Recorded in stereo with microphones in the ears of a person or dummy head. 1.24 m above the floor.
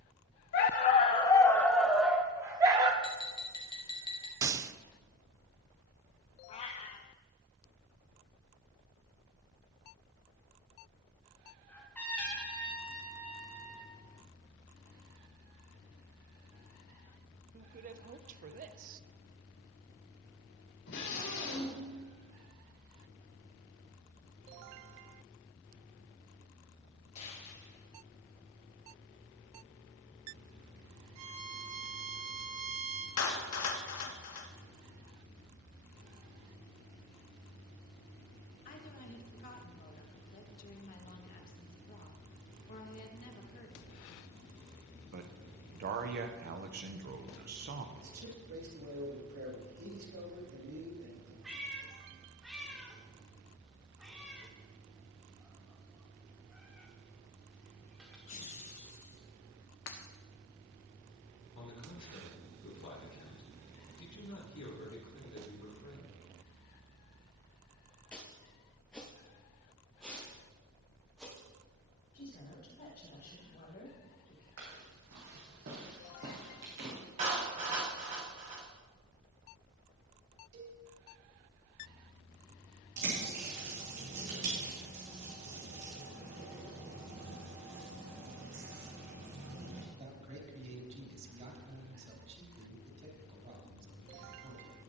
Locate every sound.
0.5 s a dog barking: 45° left (ahead or behind), 0.9 m; by 2.9 s 25° right (ahead or behind), 1.3 m
3.0 s tapping: 20° left (ahead or behind), 0.8 m
4.4 s a gunshot: 15° right (ahead or behind), 0.5 m
6.5 s a cat meowing: 25° left (ahead or behind), 0.5 m
11.7 s a trumpet: 10° left (ahead or behind), 2 m
17.5 s a woman speaking: 45° right (ahead or behind), 0.7 m
20.9 s a scream: 70° left (ahead or behind), 4.5 m
27.1 s a gunshot: 35° left (ahead or behind), 1.6 m
31.1 s a violin: 70° right (ahead or behind), 1.7 m
33.2 s a clap: 90° left, 1.3 m
38.6 s a woman speaking: 45° left (ahead or behind), 1.9 m
45.1 s a man speaking: 50° right (ahead or behind), 0.8 m
48.0 s a man speaking: 70° right (ahead or behind), 2.5 m
51.4 s a cat meowing: centre (ahead or behind), 1.8 m
58.3 s laughter: 40° left (ahead or behind), 0.6 m
59.9 s breaking glass: 60° left (ahead or behind), 1.1 m
61.5 s a man speaking: 75° left (ahead or behind), 3 m
68.1 s footsteps: 10° left (ahead or behind), 1.3 m; by 71.3 s centre (ahead or behind), 3 m
72.1 s a woman speaking: 45° left (ahead or behind), 5 m
74.6 s footsteps: 60° right (ahead or behind), 4 m; by 77.0 s 35° right (ahead or behind), 2.5 m
77.2 s a clap: 35° right (ahead or behind), 4.5 m
80.5 s a cowbell: 85° right, 3.5 m
83.0 s a bird: 50° right (ahead or behind), 3.5 m
89.9 s a man speaking: 40° right (ahead or behind), 3.5 m